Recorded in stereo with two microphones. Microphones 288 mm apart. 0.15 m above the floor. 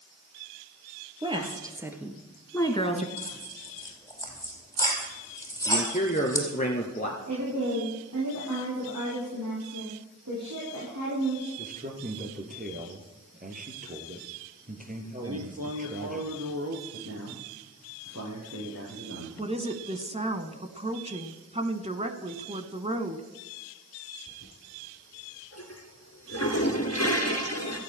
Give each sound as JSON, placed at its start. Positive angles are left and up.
{"t": 1.2, "sound": "a woman speaking", "side_deg": -20, "distance_m": 3.0}
{"t": 3.2, "sound": "tearing paper", "side_deg": 10, "distance_m": 5.0}
{"t": 5.7, "sound": "a man speaking", "side_deg": 25, "distance_m": 2.0}
{"t": 7.3, "sound": "a woman speaking", "side_deg": -80, "distance_m": 8.0}
{"t": 11.6, "sound": "a man speaking", "side_deg": -30, "distance_m": 3.0}
{"t": 15.2, "sound": "a man speaking", "side_deg": -60, "distance_m": 2.5}
{"t": 16.9, "sound": "a man speaking", "side_deg": -70, "distance_m": 5.0}
{"t": 19.4, "sound": "a woman speaking", "side_deg": -20, "distance_m": 1.1}
{"t": 24.3, "sound": "a toilet flushing", "side_deg": 55, "distance_m": 2.5}